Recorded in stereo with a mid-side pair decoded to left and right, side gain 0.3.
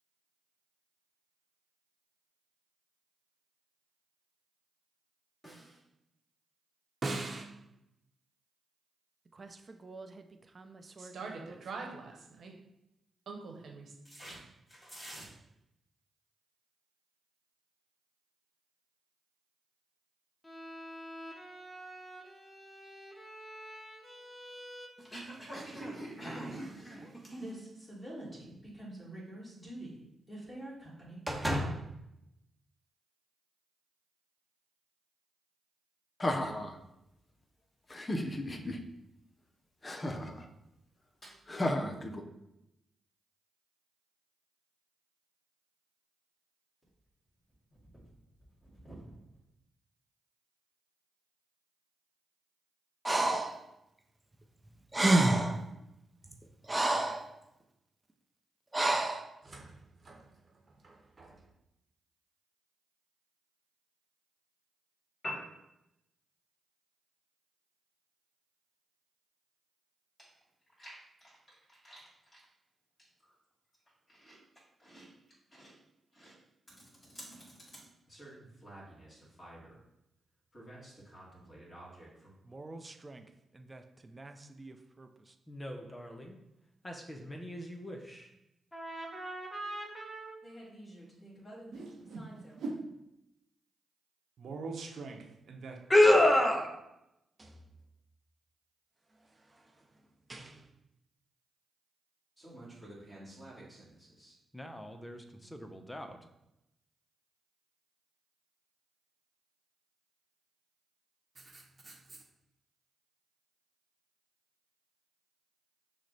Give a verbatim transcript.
The quest for gold had become a sort of... Started to drive last night. Uncle Henry... This civility becomes a rigorous duty if they are company. Ha ha ha. Good boy. Certain flabbiness of fiber prevents the contemplated object from moral strength and that tenacity of purpose. No, darling. Ask as many as you wish. They had leisure to think of other things besides their work. Moral strength and that... So much for the Pan-Slavic synthesis. Now there's considerable doubt.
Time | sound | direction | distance
5.4 | a snare drum | 30° left | 1.7 m
7.0 | a snare drum | 30° right | 0.9 m
9.2 | a woman speaking | 30° right | 0.6 m
11.0 | a woman speaking | 60° right | 1.1 m
14.1 | tearing paper | 20° left | 2.5 m
20.4 | a violin | 30° left | 0.7 m
25.0 | throat clearing | 40° left | 1.4 m
27.4 | a woman speaking | 30° left | 2 m
31.3 | a door slam | 5° left | 1.1 m
36.2 | laughter | 45° left | 0.5 m
41.2 | a snare drum | 35° left | 2 m
46.8 | breathing | 35° left | 2 m
53.0 | breathing | 5° right | 0.6 m
59.4 | a cupboard door | 25° right | 1.0 m
65.2 | a piano | 60° left | 1.8 m
70.2 | chewing | 35° left | 2.5 m
76.7 | typing on a keyboard | 45° left | 2.5 m
78.1 | a man speaking | 45° left | 2.5 m
82.4 | a man speaking | 10° right | 0.5 m
85.5 | a woman speaking | 40° left | 0.6 m
88.7 | a trumpet | 20° left | 1.1 m
90.4 | a woman speaking | 40° left | 2 m
91.7 | a whoosh | 70° right | 0.7 m
94.4 | a man speaking | 60° right | 0.9 m
95.9 | a scream | 35° left | 0.9 m
97.4 | a rattle | 10° right | 0.7 m
102.4 | a man speaking | 30° left | 1.8 m
104.5 | a man speaking | 25° left | 0.6 m
111.3 | writing | 20° right | 1.0 m